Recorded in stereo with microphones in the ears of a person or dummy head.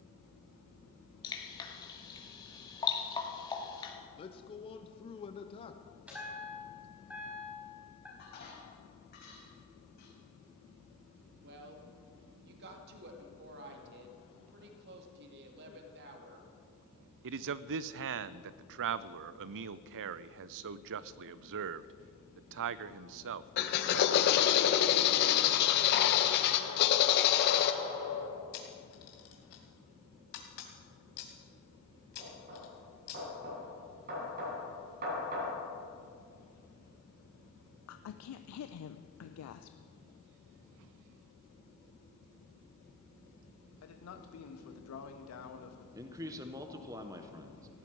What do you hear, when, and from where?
1.2 s dripping: 15° left (ahead or behind), 2 m
4.2 s a man speaking: 25° left (ahead or behind), 0.8 m
6.1 s a chime: 5° right (ahead or behind), 4.5 m
8.2 s dishes clattering: 55° left (ahead or behind), 5.5 m
11.4 s a woman speaking: 60° right (ahead or behind), 2 m
17.2 s a man speaking: 60° right (ahead or behind), 0.5 m
23.6 s a drill: 50° left (ahead or behind), 1.2 m
28.5 s a camera shutter: 55° left (ahead or behind), 2.5 m
32.2 s knocking: 55° right (ahead or behind), 7.5 m
37.9 s a woman speaking: 85° left, 0.7 m
43.8 s a man speaking: 85° left, 1.7 m
46.0 s a man speaking: 20° right (ahead or behind), 1.0 m